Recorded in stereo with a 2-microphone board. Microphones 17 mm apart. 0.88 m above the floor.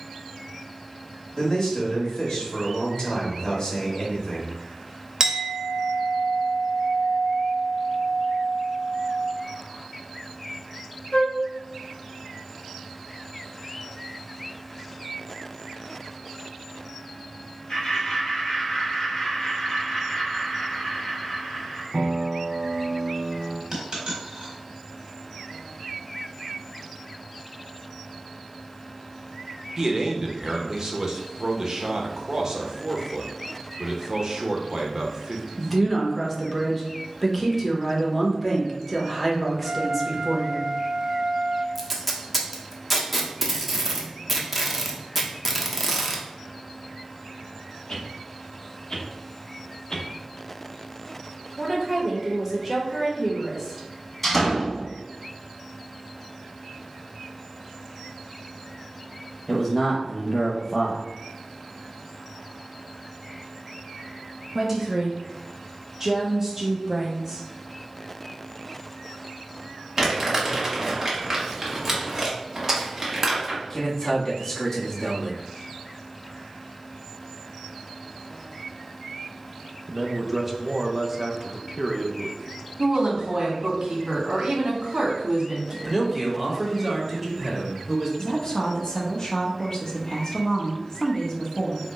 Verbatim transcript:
Then they stood and fished for a long time without saying anything. He had aimed apparently so as to throw the shot across our forefoot, but it fell short by about fifty feet. Do not cross the bridge, but keep to your right along the bank until high rock stands before you. Mordecai Lincoln was a joker and humorist. It was not an endurable thought. twenty-three. German stewed brains. Kenneth tugged at the skirts of his doublet. The men were dressed more or less after the period. Who will employ a bookkeeper or even a clerk who has been killed? Pinocchio offered his arm to Geppetto, who was... Zeb saw that several shod horses had passed along some days before.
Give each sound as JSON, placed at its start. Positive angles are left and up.
{"t": 1.4, "sound": "a man speaking", "side_deg": 45, "distance_m": 1.7}
{"t": 5.2, "sound": "a clink", "side_deg": -45, "distance_m": 0.7}
{"t": 11.1, "sound": "a flute", "side_deg": 65, "distance_m": 0.6}
{"t": 17.7, "sound": "laughter", "side_deg": 50, "distance_m": 1.8}
{"t": 21.9, "sound": "a piano", "side_deg": -70, "distance_m": 1.1}
{"t": 23.7, "sound": "a dropped coin", "side_deg": -35, "distance_m": 1.7}
{"t": 29.8, "sound": "a man speaking", "side_deg": -30, "distance_m": 0.7}
{"t": 35.6, "sound": "a woman speaking", "side_deg": 5, "distance_m": 1.1}
{"t": 39.6, "sound": "a trumpet", "side_deg": -35, "distance_m": 0.5}
{"t": 41.8, "sound": "tape being pulled", "side_deg": -5, "distance_m": 0.8}
{"t": 47.9, "sound": "a whoosh", "side_deg": 45, "distance_m": 0.8}
{"t": 51.6, "sound": "a woman speaking", "side_deg": -5, "distance_m": 1.4}
{"t": 54.2, "sound": "a door slam", "side_deg": 5, "distance_m": 1.7}
{"t": 59.5, "sound": "a man speaking", "side_deg": 20, "distance_m": 0.6}
{"t": 64.5, "sound": "a woman speaking", "side_deg": -10, "distance_m": 0.7}
{"t": 70.0, "sound": "crumpling", "side_deg": -20, "distance_m": 1.2}
{"t": 73.7, "sound": "a man speaking", "side_deg": 35, "distance_m": 1.2}
{"t": 79.9, "sound": "a man speaking", "side_deg": -5, "distance_m": 0.6}
{"t": 82.8, "sound": "a woman speaking", "side_deg": -50, "distance_m": 1.9}
{"t": 85.8, "sound": "a man speaking", "side_deg": -5, "distance_m": 1.3}
{"t": 88.2, "sound": "a woman speaking", "side_deg": 40, "distance_m": 1.0}